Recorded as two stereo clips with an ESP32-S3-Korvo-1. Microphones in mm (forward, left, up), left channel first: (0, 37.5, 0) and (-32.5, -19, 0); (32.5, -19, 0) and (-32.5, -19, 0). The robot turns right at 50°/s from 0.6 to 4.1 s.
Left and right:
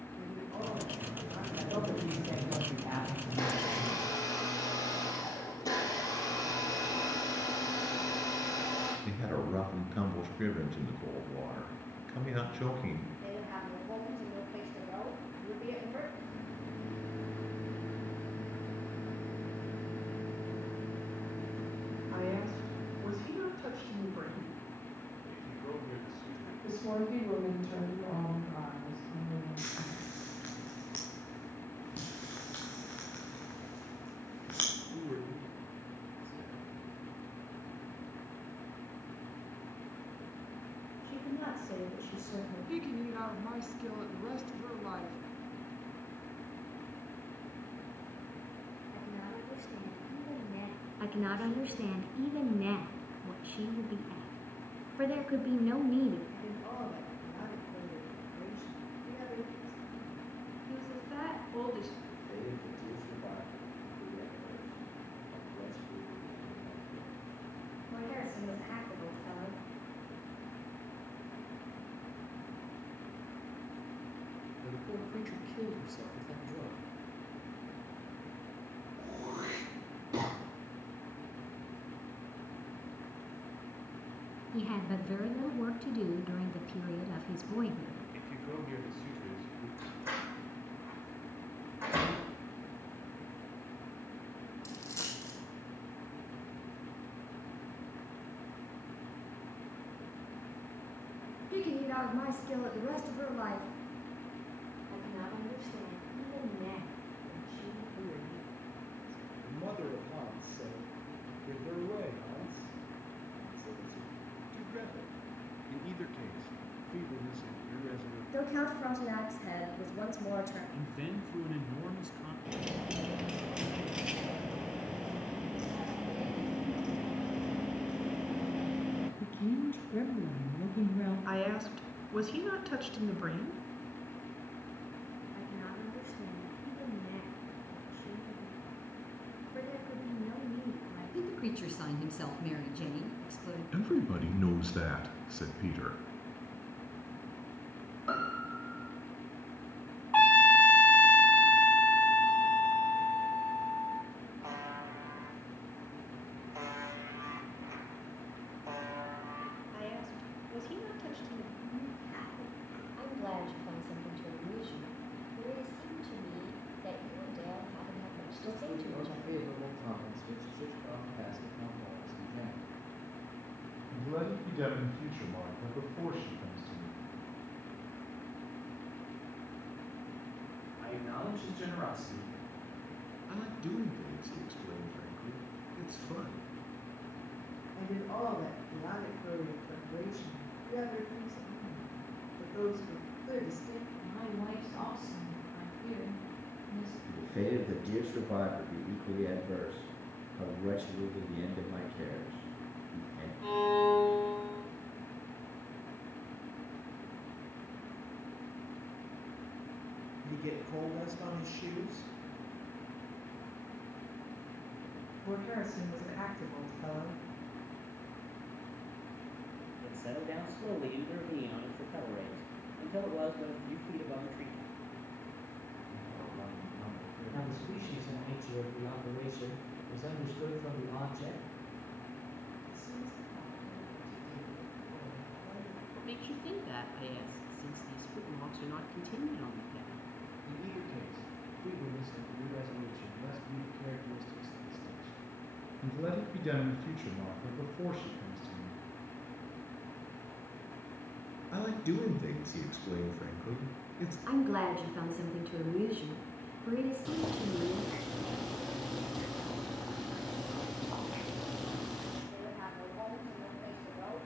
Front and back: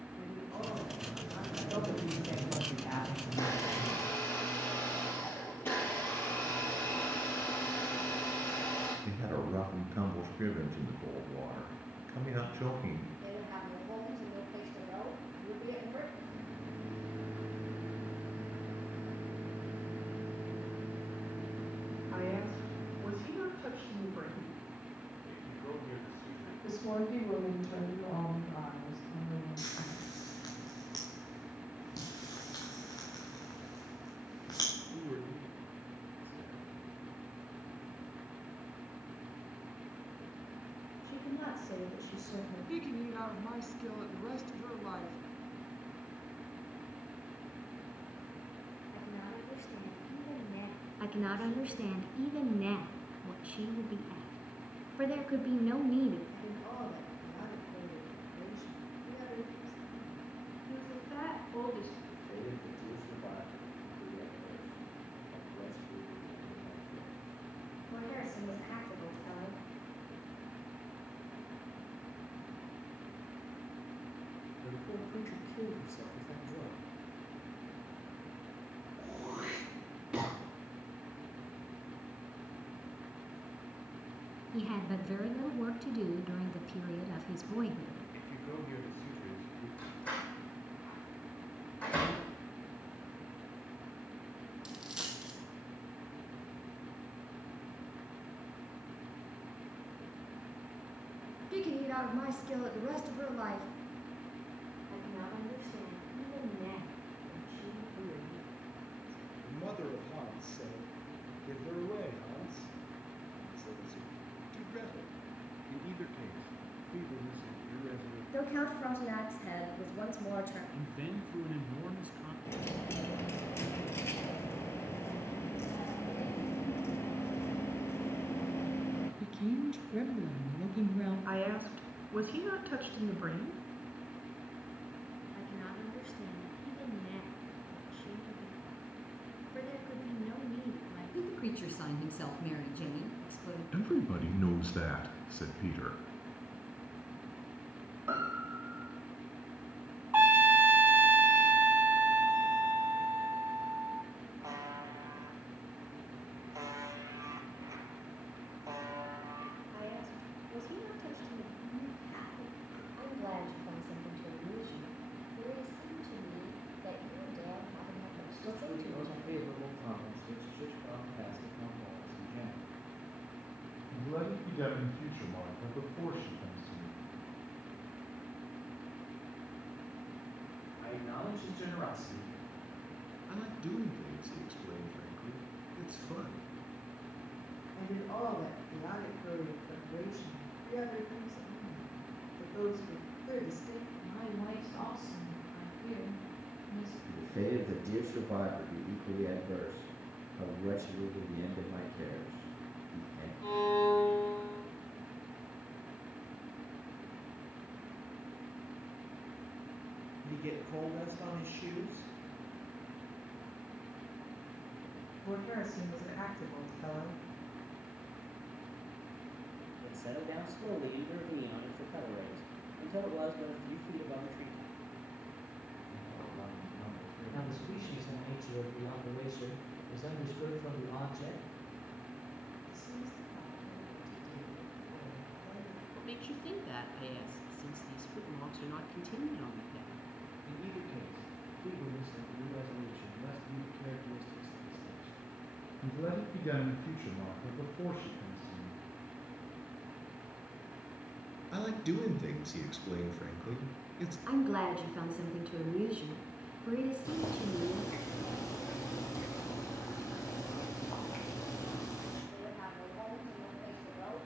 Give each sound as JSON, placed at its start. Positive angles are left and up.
{"t": 0.2, "sound": "a woman speaking", "azimuth_deg": -150, "distance_m": 5.5}
{"t": 1.6, "sound": "a man speaking", "azimuth_deg": -150, "distance_m": 6.5}
{"t": 3.3, "sound": "a blender", "azimuth_deg": 10, "distance_m": 3.0}
{"t": 9.1, "sound": "a man speaking", "azimuth_deg": 165, "distance_m": 2.5}
{"t": 13.2, "sound": "a woman speaking", "azimuth_deg": 180, "distance_m": 2.5}
{"t": 16.1, "sound": "a microwave", "azimuth_deg": 125, "distance_m": 2.5}
{"t": 22.1, "sound": "a woman speaking", "azimuth_deg": -115, "distance_m": 6.0}
{"t": 25.3, "sound": "a man speaking", "azimuth_deg": 50, "distance_m": 5.0}
{"t": 26.6, "sound": "a woman speaking", "azimuth_deg": -10, "distance_m": 6.0}
{"t": 29.6, "sound": "frying", "azimuth_deg": -5, "distance_m": 3.0}
{"t": 34.9, "sound": "a man speaking", "azimuth_deg": -140, "distance_m": 2.0}
{"t": 41.0, "sound": "a woman speaking", "azimuth_deg": 15, "distance_m": 3.5}
{"t": 42.7, "sound": "a woman speaking", "azimuth_deg": -75, "distance_m": 1.2}
{"t": 48.9, "sound": "a woman speaking", "azimuth_deg": 30, "distance_m": 2.0}
{"t": 51.0, "sound": "a woman speaking", "azimuth_deg": -140, "distance_m": 1.2}
{"t": 56.3, "sound": "a woman speaking", "azimuth_deg": 10, "distance_m": 3.5}
{"t": 60.7, "sound": "a woman speaking", "azimuth_deg": -45, "distance_m": 1.6}
{"t": 62.0, "sound": "a man speaking", "azimuth_deg": 35, "distance_m": 6.5}
{"t": 67.9, "sound": "a woman speaking", "azimuth_deg": 0, "distance_m": 7.0}
{"t": 74.6, "sound": "a man speaking", "azimuth_deg": -30, "distance_m": 2.5}
{"t": 79.0, "sound": "throat clearing", "azimuth_deg": -100, "distance_m": 6.5}
{"t": 84.5, "sound": "a woman speaking", "azimuth_deg": 100, "distance_m": 1.3}
{"t": 88.1, "sound": "a man speaking", "azimuth_deg": -50, "distance_m": 2.5}
{"t": 89.8, "sound": "a door slam", "azimuth_deg": -70, "distance_m": 6.0}
{"t": 94.7, "sound": "a dropped coin", "azimuth_deg": 100, "distance_m": 1.9}
{"t": 101.5, "sound": "a woman speaking", "azimuth_deg": 105, "distance_m": 1.7}
{"t": 104.9, "sound": "a woman speaking", "azimuth_deg": -125, "distance_m": 5.0}
{"t": 108.0, "sound": "a man speaking", "azimuth_deg": 130, "distance_m": 2.5}
{"t": 109.5, "sound": "a man speaking", "azimuth_deg": -75, "distance_m": 1.7}
{"t": 115.7, "sound": "a man speaking", "azimuth_deg": 130, "distance_m": 1.4}
{"t": 118.3, "sound": "a woman speaking", "azimuth_deg": 40, "distance_m": 2.0}
{"t": 120.7, "sound": "a man speaking", "azimuth_deg": -170, "distance_m": 1.1}
{"t": 122.5, "sound": "a dropped coin", "azimuth_deg": -45, "distance_m": 1.1}
{"t": 129.2, "sound": "a woman speaking", "azimuth_deg": 105, "distance_m": 1.7}
{"t": 131.2, "sound": "a woman speaking", "azimuth_deg": 170, "distance_m": 1.6}
{"t": 135.3, "sound": "a woman speaking", "azimuth_deg": 70, "distance_m": 1.9}
{"t": 141.1, "sound": "a woman speaking", "azimuth_deg": 15, "distance_m": 1.5}
{"t": 143.7, "sound": "a man speaking", "azimuth_deg": 10, "distance_m": 1.1}
{"t": 148.1, "sound": "a piano", "azimuth_deg": 135, "distance_m": 2.5}
{"t": 150.1, "sound": "a trumpet", "azimuth_deg": 125, "distance_m": 0.5}
{"t": 154.4, "sound": "a buzzer", "azimuth_deg": -155, "distance_m": 1.2}
{"t": 159.7, "sound": "a woman speaking", "azimuth_deg": 150, "distance_m": 3.5}
{"t": 161.6, "sound": "a woman speaking", "azimuth_deg": 15, "distance_m": 2.0}
{"t": 163.0, "sound": "a woman speaking", "azimuth_deg": 160, "distance_m": 4.0}
{"t": 168.3, "sound": "a man speaking", "azimuth_deg": -135, "distance_m": 3.0}
{"t": 173.9, "sound": "a man speaking", "azimuth_deg": -60, "distance_m": 5.0}
{"t": 180.8, "sound": "a man speaking", "azimuth_deg": -20, "distance_m": 8.5}
{"t": 183.3, "sound": "a man speaking", "azimuth_deg": -150, "distance_m": 1.5}
{"t": 187.8, "sound": "a woman speaking", "azimuth_deg": 30, "distance_m": 5.0}
{"t": 194.0, "sound": "a woman speaking", "azimuth_deg": -15, "distance_m": 5.0}
{"t": 197.1, "sound": "a man speaking", "azimuth_deg": -175, "distance_m": 2.0}
{"t": 203.4, "sound": "a violin", "azimuth_deg": -5, "distance_m": 6.5}
{"t": 210.2, "sound": "a man speaking", "azimuth_deg": -135, "distance_m": 2.5}
{"t": 215.2, "sound": "a woman speaking", "azimuth_deg": 20, "distance_m": 6.5}
{"t": 219.8, "sound": "a man speaking", "azimuth_deg": -170, "distance_m": 3.0}
{"t": 225.9, "sound": "a man speaking", "azimuth_deg": -55, "distance_m": 4.0}
{"t": 227.3, "sound": "a man speaking", "azimuth_deg": 15, "distance_m": 5.5}
{"t": 232.7, "sound": "a woman speaking", "azimuth_deg": 0, "distance_m": 7.5}
{"t": 235.9, "sound": "a woman speaking", "azimuth_deg": 45, "distance_m": 1.2}
{"t": 240.4, "sound": "a man speaking", "azimuth_deg": -115, "distance_m": 4.0}
{"t": 245.8, "sound": "a man speaking", "azimuth_deg": -35, "distance_m": 2.0}
{"t": 251.5, "sound": "a man speaking", "azimuth_deg": 95, "distance_m": 2.5}
{"t": 254.3, "sound": "a woman speaking", "azimuth_deg": -135, "distance_m": 1.5}
{"t": 257.1, "sound": "boiling", "azimuth_deg": -30, "distance_m": 3.0}
{"t": 262.3, "sound": "a woman speaking", "azimuth_deg": -60, "distance_m": 5.0}